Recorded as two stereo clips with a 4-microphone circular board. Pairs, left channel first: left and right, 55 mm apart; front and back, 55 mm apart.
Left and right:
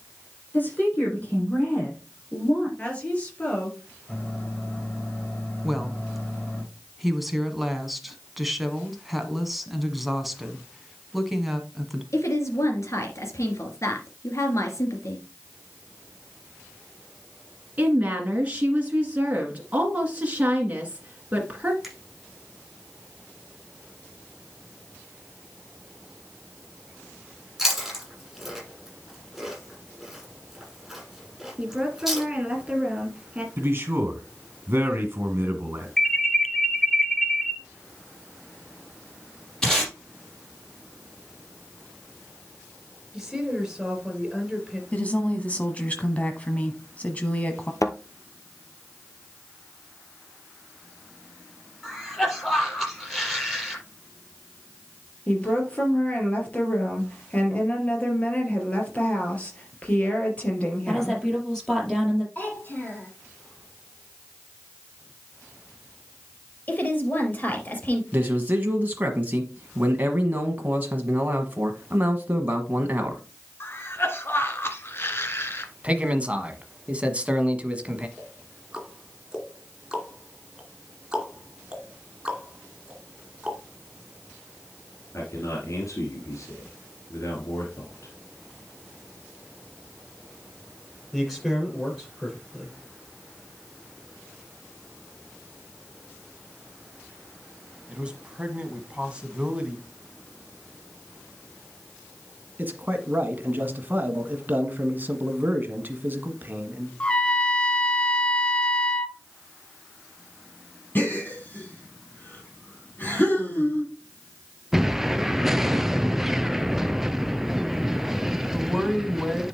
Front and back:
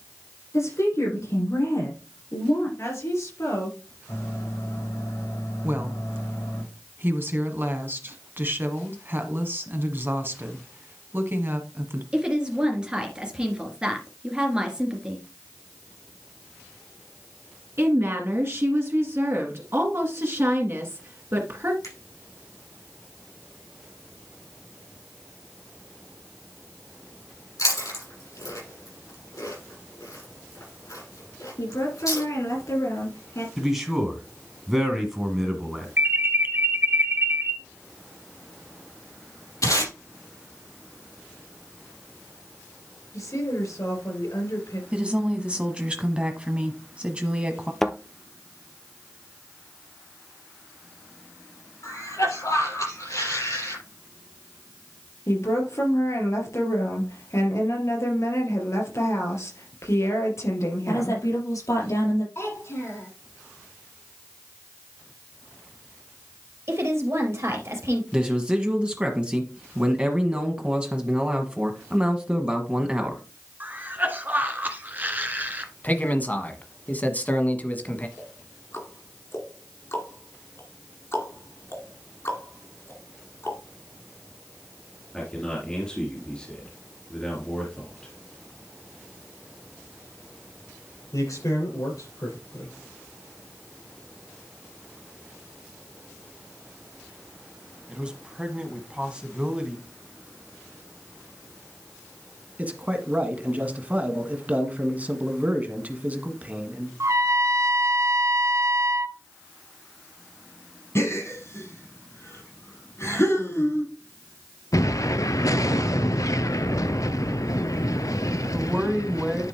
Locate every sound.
0.5 s a woman speaking: 30° left, 6.5 m
2.8 s a woman speaking: 25° left, 3.5 m
4.1 s a microwave: 25° left, 7.5 m
5.6 s a woman speaking: straight behind, 1.3 m
12.1 s a woman speaking: 105° left, 2.5 m
17.8 s a woman speaking: 150° right, 1.8 m
21.8 s a finger snap: straight ahead, 6.5 m
27.6 s chewing: straight ahead, 7 m
31.6 s a woman speaking: 20° right, 3 m
33.6 s a man speaking: 95° right, 2 m
36.0 s an alarm: 165° left, 1.0 m
39.6 s tape being pulled: 10° left, 4.5 m
43.1 s a woman speaking: 5° right, 4 m
44.9 s a woman speaking: 125° left, 1.1 m
47.8 s a thud: 85° left, 0.9 m
51.8 s a cough: 5° left, 6 m
55.3 s a woman speaking: 25° left, 3.5 m
60.9 s a woman speaking: 10° left, 4.5 m
62.4 s a child speaking: 35° left, 6 m
66.7 s a woman speaking: 145° left, 3.5 m
68.1 s a man speaking: 125° right, 1.2 m
73.6 s a cough: 125° left, 2 m
75.8 s a man speaking: 40° right, 1.4 m
78.2 s ticking: 20° right, 2.5 m
85.1 s a man speaking: 70° left, 2.5 m
91.1 s a man speaking: 5° left, 6 m
97.9 s a man speaking: 135° right, 1.4 m
102.6 s a man speaking: 130° right, 1.4 m
107.0 s a trumpet: 160° left, 0.7 m
111.0 s a gasp: 35° left, 6 m
114.7 s an explosion: 5° right, 0.5 m
118.5 s a woman speaking: 175° left, 1.1 m